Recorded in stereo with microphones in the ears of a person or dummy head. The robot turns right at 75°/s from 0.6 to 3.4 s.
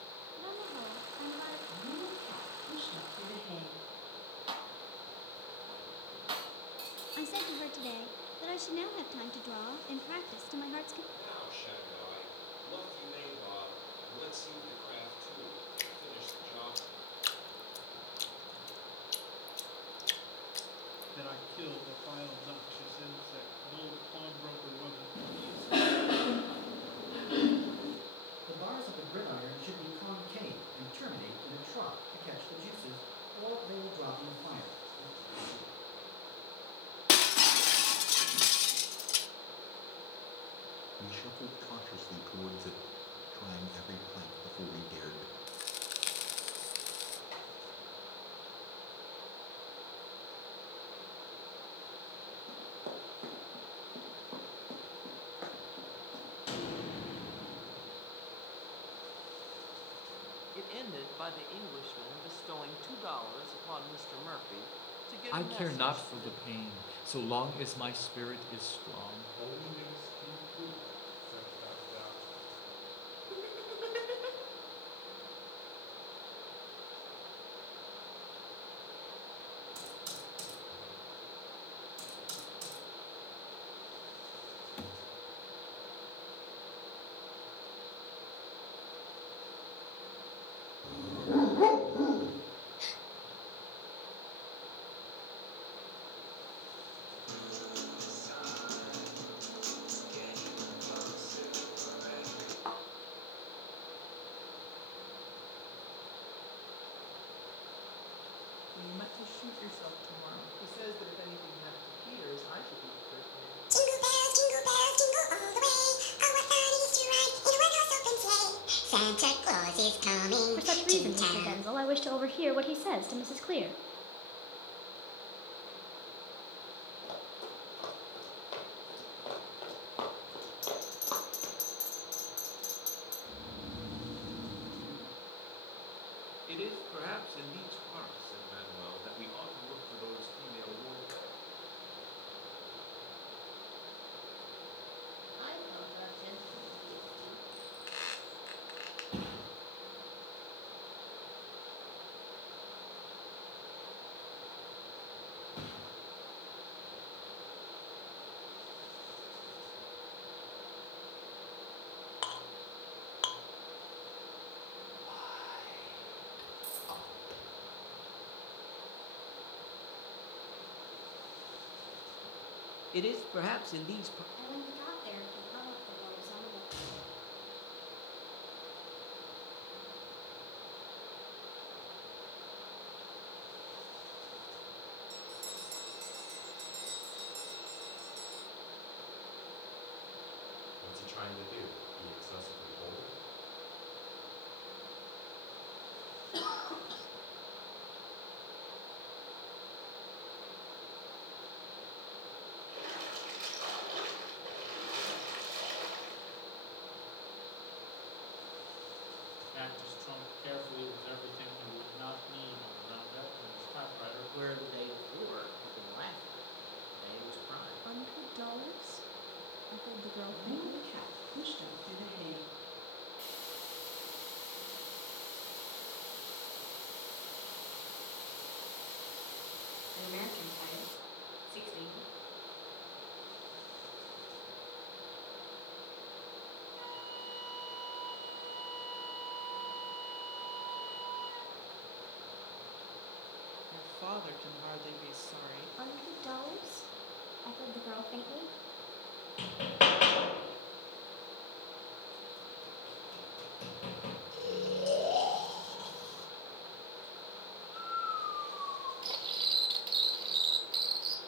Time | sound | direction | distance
0.4 | a woman speaking | 155° right | 1.0 m
1.7 | a woman speaking | 135° right | 2.5 m
4.5 | dishes clattering | 25° right (ahead or behind) | 1.0 m
7.2 | a woman speaking | 25° left (ahead or behind) | 0.5 m
11.1 | a man speaking | 45° left (ahead or behind) | 5 m
15.8 | dripping | 15° left (ahead or behind) | 0.6 m
21.1 | a man speaking | 10° right (ahead or behind) | 1.6 m
25.1 | a cough | 30° left (ahead or behind) | 1.7 m
28.5 | a man speaking | 45° right (ahead or behind) | 1.5 m
35.2 | a whoosh | 20° left (ahead or behind) | 2 m
37.1 | breaking glass | 55° left (ahead or behind) | 0.5 m
41.0 | a man speaking | 10° left (ahead or behind) | 1.5 m
45.5 | a crack | 55° left (ahead or behind) | 0.6 m
47.3 | chopping | 45° left (ahead or behind) | 5 m
52.5 | running footsteps | 55° right (ahead or behind) | 2.0 m
56.5 | an explosion | 25° left (ahead or behind) | 0.9 m
60.5 | a woman speaking | centre (ahead or behind) | 0.7 m
65.3 | a man speaking | 10° left (ahead or behind) | 0.7 m
69.3 | a man speaking | 30° left (ahead or behind) | 4 m
73.3 | laughter | 10° right (ahead or behind) | 1.5 m
79.8 | typing on a keyboard | 75° right (ahead or behind) | 2.5 m
84.8 | a thud | 5° left (ahead or behind) | 0.8 m
90.8 | a dog barking | 20° left (ahead or behind) | 0.9 m
92.8 | a gasp | 30° left (ahead or behind) | 0.7 m
97.3 | a guitar | 80° right | 0.7 m
102.7 | a thud | 5° right (ahead or behind) | 3 m
108.8 | a woman speaking | 55° left (ahead or behind) | 1.5 m
110.6 | a woman speaking | 20° left (ahead or behind) | 1.2 m
113.7 | singing | 40° left (ahead or behind) | 0.8 m
120.6 | a woman speaking | 5° right (ahead or behind) | 0.7 m
127.0 | running footsteps | 45° left (ahead or behind) | 3.5 m
130.6 | a bell | 30° left (ahead or behind) | 4.5 m
133.2 | snoring | 60° right (ahead or behind) | 2.5 m
136.5 | a man speaking | 10° right (ahead or behind) | 1.3 m
141.1 | dripping | 50° left (ahead or behind) | 4 m
145.4 | a woman speaking | 35° right (ahead or behind) | 1.7 m
147.5 | a squeak | 20° left (ahead or behind) | 0.8 m
149.1 | a thud | 30° right (ahead or behind) | 1.3 m
155.6 | a thud | 40° left (ahead or behind) | 4 m
162.2 | a clink | 25° left (ahead or behind) | 0.5 m
165.0 | whispering | 45° left (ahead or behind) | 3.5 m
166.6 | a dropped coin | 60° right (ahead or behind) | 1.2 m
172.9 | a man speaking | 75° left (ahead or behind) | 0.6 m
174.3 | a woman speaking | 25° left (ahead or behind) | 2.5 m
176.7 | a gunshot | 75° left (ahead or behind) | 3 m
185.1 | a bell | 85° right | 2.5 m
190.8 | a man speaking | 40° left (ahead or behind) | 3 m
196.3 | a cough | 25° left (ahead or behind) | 0.8 m
202.7 | a splash | 45° right (ahead or behind) | 2.5 m
209.4 | a man speaking | 55° left (ahead or behind) | 4 m
214.3 | a man speaking | 70° right (ahead or behind) | 1.5 m
217.8 | a woman speaking | 55° right (ahead or behind) | 0.5 m
220.3 | a woman speaking | 60° right (ahead or behind) | 1.9 m
223.2 | a hiss | 10° left (ahead or behind) | 2.5 m
229.9 | a woman speaking | 45° left (ahead or behind) | 4.5 m
236.8 | a flute | 65° right (ahead or behind) | 1.2 m
243.7 | a woman speaking | 40° right (ahead or behind) | 0.7 m
245.8 | a woman speaking | 5° right (ahead or behind) | 1.2 m
249.4 | hammering | 40° left (ahead or behind) | 1.2 m
254.3 | snoring | 35° left (ahead or behind) | 5 m
259.0 | cutlery clinking | 25° right (ahead or behind) | 0.6 m